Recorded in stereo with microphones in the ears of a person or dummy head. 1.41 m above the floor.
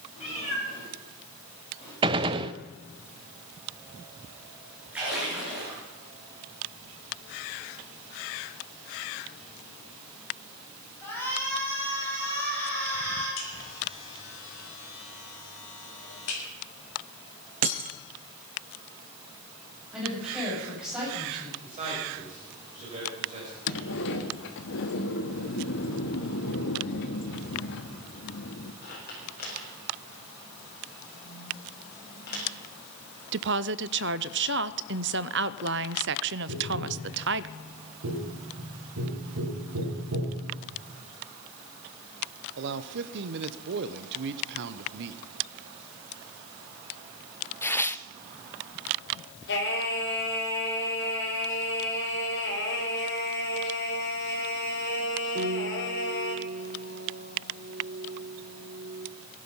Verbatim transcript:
I never cared for excitement. Deposit a charge of shot in some outlying section of Thomas the Tiger. Allow fifteen minutes boiling to each pound of meat.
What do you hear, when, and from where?
0.2 s a cat meowing: 35° left (ahead or behind), 6 m; by 1.9 s 25° left (ahead or behind), 7.5 m
2.0 s a gunshot: 25° right (ahead or behind), 0.8 m
4.9 s a splash: 5° right (ahead or behind), 8.5 m
11.0 s a shout: 10° left (ahead or behind), 8.5 m
13.4 s a buzzer: 70° left (ahead or behind), 3 m
17.6 s breaking glass: 30° right (ahead or behind), 0.9 m
19.9 s a woman speaking: 5° right (ahead or behind), 9 m
21.6 s a man speaking: 35° right (ahead or behind), 6 m
23.7 s a sliding door: 60° left (ahead or behind), 1.2 m
28.8 s a squeak: 50° left (ahead or behind), 5 m
33.3 s a woman speaking: 60° right (ahead or behind), 0.7 m
36.5 s tapping: 75° right (ahead or behind), 5.5 m
42.6 s a man speaking: 60° right (ahead or behind), 1.0 m
47.6 s tearing paper: 10° left (ahead or behind), 0.5 m
49.5 s singing: 60° left (ahead or behind), 3.5 m
55.4 s a piano: 70° right (ahead or behind), 6 m